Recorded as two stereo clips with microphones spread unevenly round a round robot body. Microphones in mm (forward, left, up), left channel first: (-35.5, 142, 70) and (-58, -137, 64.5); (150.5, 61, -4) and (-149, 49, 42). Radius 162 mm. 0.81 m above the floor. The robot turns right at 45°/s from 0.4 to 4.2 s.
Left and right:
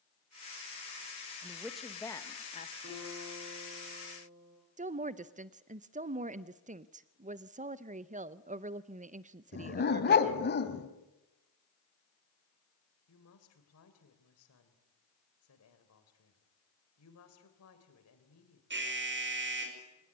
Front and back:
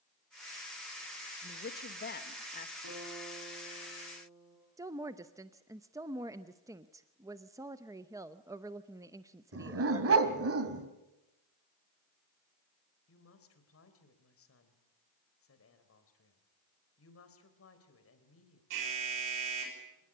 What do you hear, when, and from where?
1.4 s a woman speaking: 20° right, 1.2 m; by 2.7 s 40° left, 1.2 m
2.8 s a guitar: 140° right, 10 m; by 4.6 s 80° right, 10 m
4.8 s a woman speaking: 90° right, 0.7 m
9.5 s a dog barking: 140° left, 2 m
13.1 s a woman speaking: 45° left, 4 m
18.7 s an alarm: 145° right, 5 m